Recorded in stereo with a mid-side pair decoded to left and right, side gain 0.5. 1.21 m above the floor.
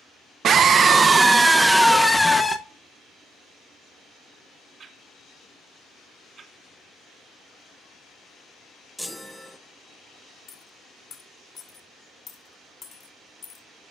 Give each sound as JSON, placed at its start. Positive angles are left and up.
{"t": 0.4, "sound": "a scream", "azimuth_deg": -55, "distance_m": 0.9}
{"t": 4.8, "sound": "a whoosh", "azimuth_deg": -45, "distance_m": 2.5}
{"t": 9.0, "sound": "a chime", "azimuth_deg": 5, "distance_m": 0.6}
{"t": 10.5, "sound": "a dropped coin", "azimuth_deg": 60, "distance_m": 2.0}